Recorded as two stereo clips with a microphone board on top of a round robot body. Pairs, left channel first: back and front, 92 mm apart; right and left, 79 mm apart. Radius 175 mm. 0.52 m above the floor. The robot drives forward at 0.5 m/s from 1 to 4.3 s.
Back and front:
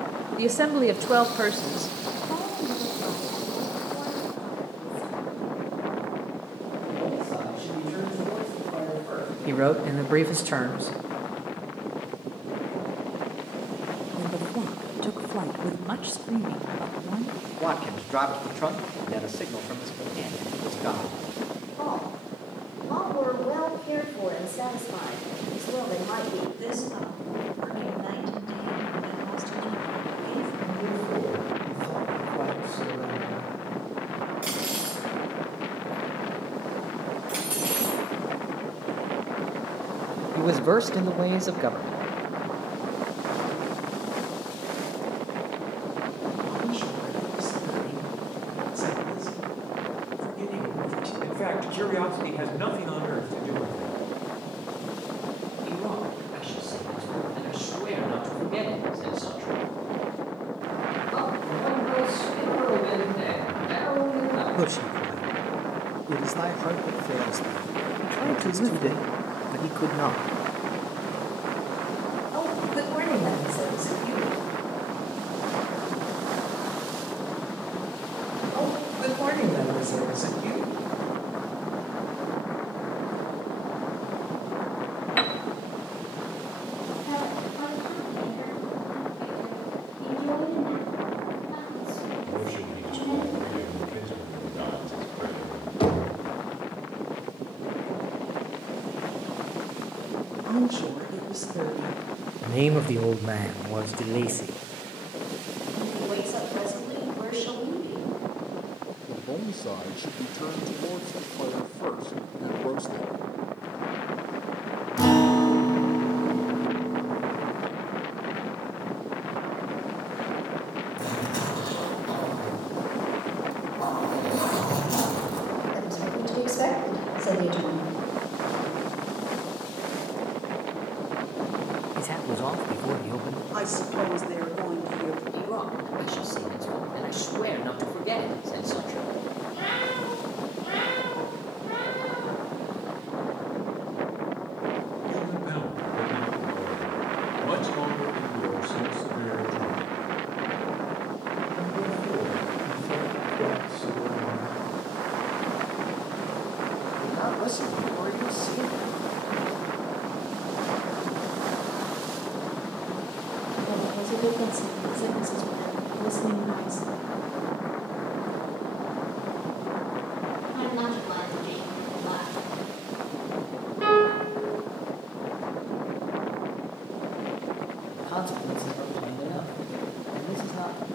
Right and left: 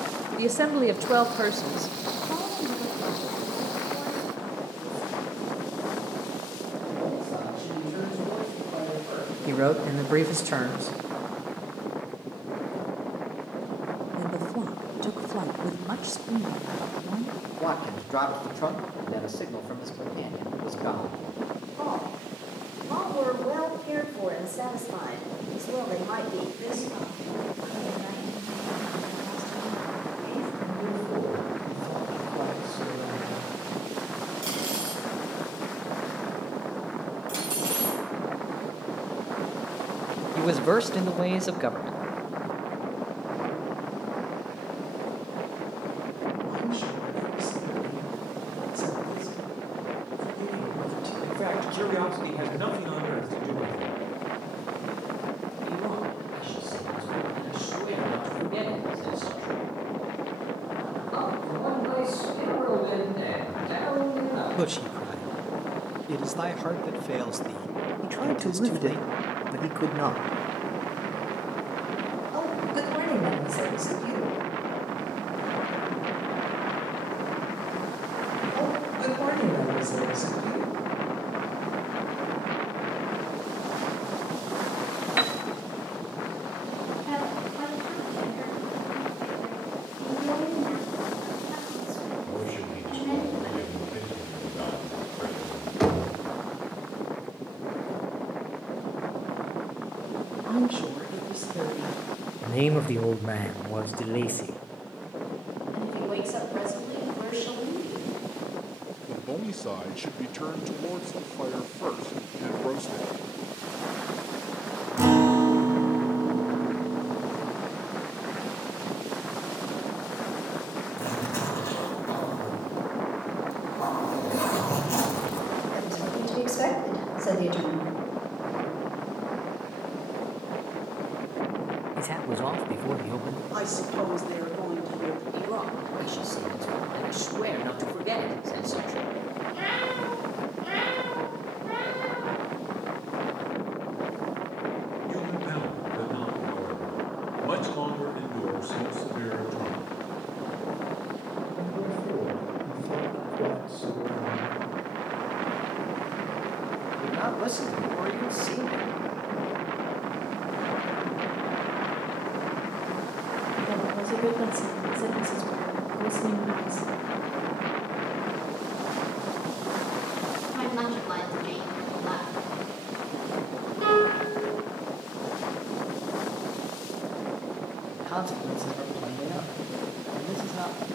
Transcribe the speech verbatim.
The assembly of twelve persons. He wrote in the briefest terms. Then the flock took flight with much screaming, but one... Watkins dropped the trunk and at a signal from his companion, he was gone. All. All were well cared for and satisfied, as well they might be. This time, early in nineteen He was versed in the ways of government. In fact, curiosity has nothing on earth to do with it. Iran, I should say, and I swear not to forget it, said Sartre. Oh, one goes funeral in there. Push, he cried. It is thy heart that fails thee. He tried to lift it, but he could not. Oh, good morning, mademoiselle. Is it you? Oh, good morning, mademoiselle. Is it you? The name of the old man was De Lacy. When he wakes up presently, where shall we be? The bony side should be turned towards the fire first and roasted. That was hardly to be expected, said the attorney. His hat was off before he opened it. I suppose they're going to hear the Iran. I shall say that's right, and I swear not to forget it, said Sartre. Human penalty could not, however, much longer endure so severe a trial. And therefore, he felt quite surrounded. Did not listen before you see him. Difference in sentences were listening noise. I'm not your mind to be laugh. Consequences are plain enough. And this is not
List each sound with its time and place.
0.4 s a woman speaking: 50° left, 0.9 m; by 2.2 s 105° left, 0.8 m
2.3 s a woman speaking: 165° left, 1.4 m; by 5.4 s 175° left, 2 m
6.8 s a man speaking: 60° left, 6.5 m
9.5 s a man speaking: 55° left, 1.1 m
14.2 s a woman speaking: 60° left, 0.9 m
17.6 s a man speaking: 100° right, 1.8 m
21.8 s a woman speaking: 140° left, 3 m
26.6 s a woman speaking: 35° left, 5 m
30.6 s a man speaking: 115° left, 4 m
34.4 s cutlery clinking: 75° left, 4 m
40.4 s a man speaking: 5° right, 0.8 m
46.5 s a woman speaking: 80° left, 6 m
51.2 s a man speaking: 120° left, 3 m
55.6 s a man speaking: 85° left, 2.5 m
61.1 s a man speaking: 105° left, 7.5 m
64.6 s a man speaking: 10° left, 0.8 m
68.0 s a man speaking: 125° left, 1.0 m
72.3 s a woman speaking: 115° left, 4 m
78.5 s a woman speaking: 65° left, 7.5 m
85.2 s a piano: 125° left, 1.0 m
87.1 s a woman speaking: 165° left, 5 m
92.2 s a man speaking: 25° right, 3.5 m
95.8 s knocking: 175° right, 1.4 m
100.5 s a woman speaking: 25° left, 1.3 m
102.4 s a man speaking: 45° right, 0.7 m
105.7 s a woman speaking: 30° left, 6 m
109.1 s a man speaking: 175° right, 0.9 m
115.0 s a guitar: 140° left, 1.4 m
121.0 s a zipper: 145° right, 3 m
125.7 s a woman speaking: 160° right, 3 m
132.0 s a man speaking: 130° left, 0.8 m
133.5 s a woman speaking: 55° left, 1.9 m
135.3 s a man speaking: 135° left, 1.8 m
139.5 s a cat meowing: 155° left, 5.5 m
145.1 s a man speaking: 140° right, 2.5 m
151.6 s a man speaking: 85° left, 2.5 m
157.0 s a man speaking: 160° left, 1.7 m
163.7 s a woman speaking: 155° left, 3.5 m
170.5 s a woman speaking: 170° right, 7 m
173.8 s a piano: 65° left, 5 m
177.9 s a man speaking: 165° left, 1.9 m